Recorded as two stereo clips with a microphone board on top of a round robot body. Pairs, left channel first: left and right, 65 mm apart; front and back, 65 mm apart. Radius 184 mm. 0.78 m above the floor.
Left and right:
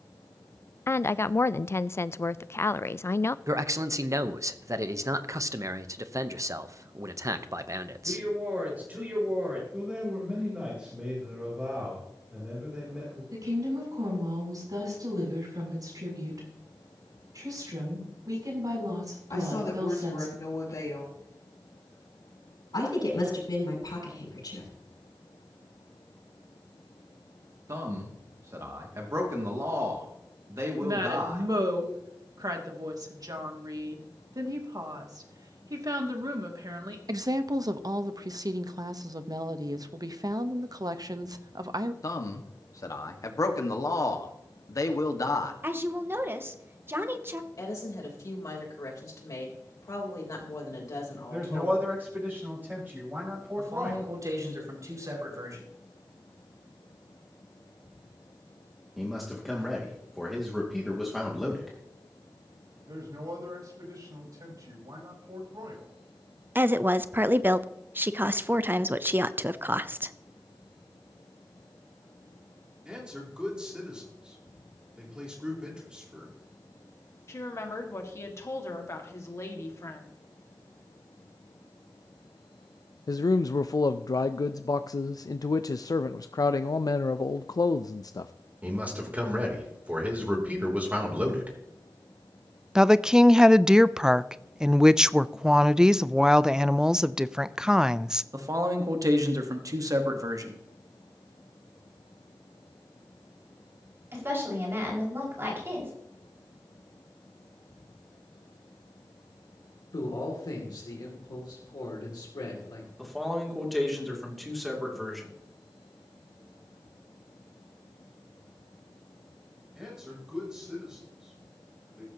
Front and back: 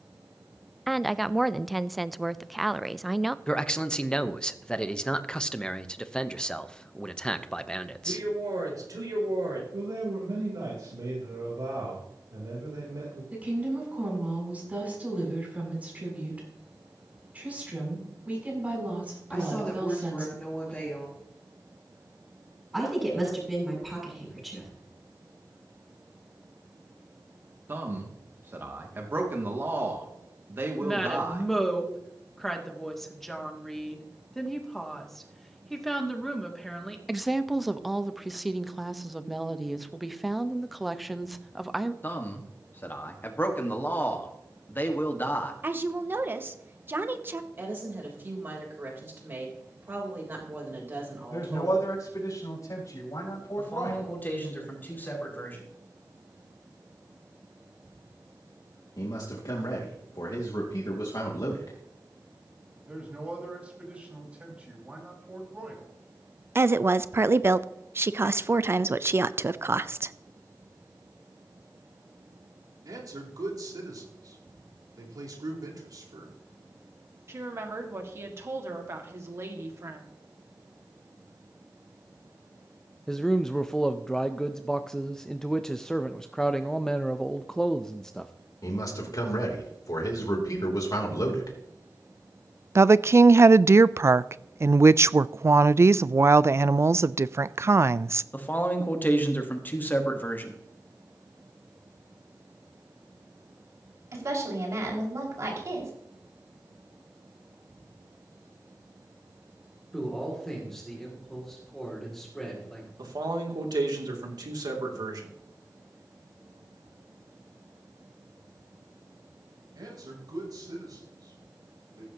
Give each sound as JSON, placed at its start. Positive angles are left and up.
{"t": 0.9, "sound": "a woman speaking", "azimuth_deg": 90, "distance_m": 0.6}
{"t": 3.5, "sound": "a man speaking", "azimuth_deg": -75, "distance_m": 1.0}
{"t": 8.1, "sound": "a man speaking", "azimuth_deg": -155, "distance_m": 6.5}
{"t": 9.7, "sound": "a man speaking", "azimuth_deg": -165, "distance_m": 3.5}
{"t": 13.3, "sound": "a woman speaking", "azimuth_deg": -110, "distance_m": 7.5}
{"t": 19.3, "sound": "a woman speaking", "azimuth_deg": 75, "distance_m": 3.5}
{"t": 22.7, "sound": "a woman speaking", "azimuth_deg": 95, "distance_m": 7.0}
{"t": 27.7, "sound": "a man speaking", "azimuth_deg": -125, "distance_m": 2.5}
{"t": 30.8, "sound": "a woman speaking", "azimuth_deg": -85, "distance_m": 2.5}
{"t": 37.1, "sound": "a woman speaking", "azimuth_deg": -90, "distance_m": 1.1}
{"t": 42.0, "sound": "a man speaking", "azimuth_deg": 60, "distance_m": 1.7}
{"t": 45.6, "sound": "a woman speaking", "azimuth_deg": -130, "distance_m": 1.4}
{"t": 47.6, "sound": "a woman speaking", "azimuth_deg": 125, "distance_m": 3.5}
{"t": 51.2, "sound": "a man speaking", "azimuth_deg": -25, "distance_m": 5.0}
{"t": 53.6, "sound": "a man speaking", "azimuth_deg": -60, "distance_m": 5.5}
{"t": 59.0, "sound": "a man speaking", "azimuth_deg": 0, "distance_m": 2.0}
{"t": 62.8, "sound": "a man speaking", "azimuth_deg": -110, "distance_m": 5.0}
{"t": 66.5, "sound": "a woman speaking", "azimuth_deg": -135, "distance_m": 0.7}
{"t": 72.8, "sound": "a man speaking", "azimuth_deg": -165, "distance_m": 4.5}
{"t": 77.3, "sound": "a woman speaking", "azimuth_deg": 135, "distance_m": 1.9}
{"t": 83.1, "sound": "a man speaking", "azimuth_deg": 80, "distance_m": 0.6}
{"t": 88.6, "sound": "a man speaking", "azimuth_deg": -25, "distance_m": 3.0}
{"t": 92.8, "sound": "a woman speaking", "azimuth_deg": -165, "distance_m": 0.6}
{"t": 98.3, "sound": "a man speaking", "azimuth_deg": -60, "distance_m": 1.4}
{"t": 104.1, "sound": "a woman speaking", "azimuth_deg": -140, "distance_m": 5.5}
{"t": 109.9, "sound": "a man speaking", "azimuth_deg": 85, "distance_m": 2.5}
{"t": 113.0, "sound": "a man speaking", "azimuth_deg": 180, "distance_m": 2.5}
{"t": 119.8, "sound": "a man speaking", "azimuth_deg": -170, "distance_m": 7.5}